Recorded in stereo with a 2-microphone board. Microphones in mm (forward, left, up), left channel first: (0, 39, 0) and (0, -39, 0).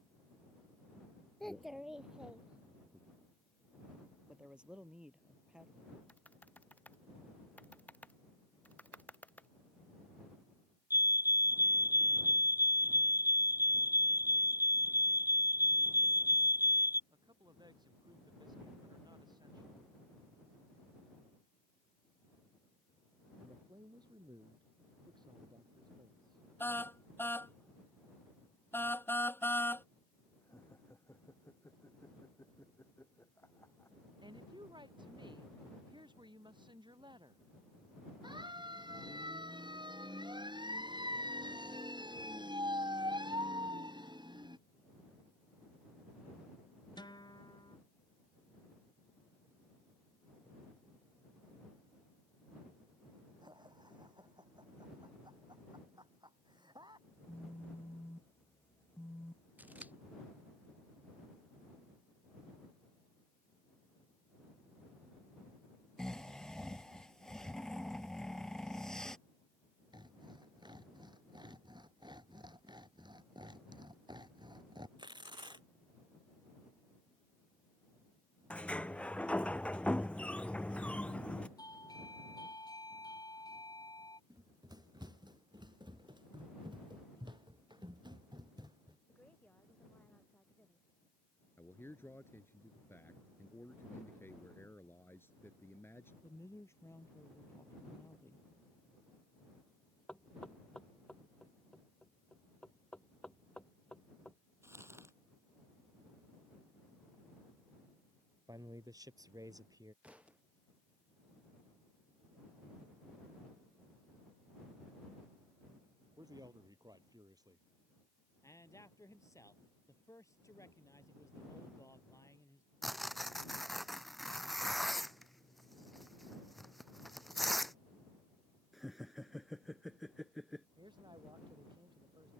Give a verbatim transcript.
That's everything. But there was little need of paddling. A couple of eggs have proved the biscuit are not essential. When the flame was removed, Dick saw the doctor's face. And if you write to me, here's where you must send your letter. Here draw attention to the fact, in order to indicate where error lies, that the imagined familiar round table functionality. Finally, the ship's rays appear. Where's the elder? He cried furiously. And after himself, the first to recognize it was the old dog lying in his... Here's an eye walk till we came to the first...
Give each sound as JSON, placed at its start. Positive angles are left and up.
{"t": 1.4, "sound": "a child speaking", "side_deg": 5}
{"t": 4.3, "sound": "a man speaking", "side_deg": -15}
{"t": 6.1, "sound": "typing on a keyboard", "side_deg": 20}
{"t": 10.9, "sound": "a fire alarm", "side_deg": -30}
{"t": 17.1, "sound": "a man speaking", "side_deg": -70}
{"t": 23.4, "sound": "a man speaking", "side_deg": -65}
{"t": 26.6, "sound": "a car horn", "side_deg": 30}
{"t": 30.4, "sound": "laughter", "side_deg": 35}
{"t": 34.2, "sound": "a woman speaking", "side_deg": -85}
{"t": 38.2, "sound": "a siren", "side_deg": -80}
{"t": 47.0, "sound": "a guitar", "side_deg": 70}
{"t": 53.4, "sound": "laughter", "side_deg": -70}
{"t": 57.1, "sound": "a phone buzzing", "side_deg": 30}
{"t": 59.6, "sound": "scissors", "side_deg": -20}
{"t": 66.0, "sound": "snoring", "side_deg": 10}
{"t": 69.9, "sound": "sawing", "side_deg": -70}
{"t": 75.0, "sound": "tearing paper", "side_deg": -75}
{"t": 78.5, "sound": "a sliding door", "side_deg": 15}
{"t": 81.6, "sound": "a doorbell", "side_deg": 55}
{"t": 84.3, "sound": "running footsteps", "side_deg": -55}
{"t": 89.1, "sound": "a woman speaking", "side_deg": 20}
{"t": 91.6, "sound": "a man speaking", "side_deg": 30}
{"t": 96.2, "sound": "a woman speaking", "side_deg": 40}
{"t": 100.1, "sound": "knocking", "side_deg": 15}
{"t": 104.6, "sound": "crumpling", "side_deg": -35}
{"t": 108.5, "sound": "a man speaking", "side_deg": -55}
{"t": 110.0, "sound": "a thud", "side_deg": -15}
{"t": 116.2, "sound": "a man speaking", "side_deg": -55}
{"t": 118.4, "sound": "a man speaking", "side_deg": 45}
{"t": 122.8, "sound": "tearing paper", "side_deg": 0}
{"t": 128.7, "sound": "laughter", "side_deg": -5}
{"t": 130.8, "sound": "a man speaking", "side_deg": -85}